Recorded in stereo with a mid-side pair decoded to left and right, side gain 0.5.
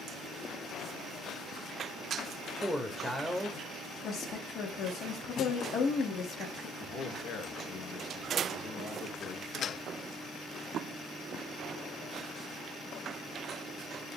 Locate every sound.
2.6 s a man speaking: 5° right, 0.6 m
4.0 s a woman speaking: 65° left, 0.8 m
6.8 s a man speaking: 60° left, 1.0 m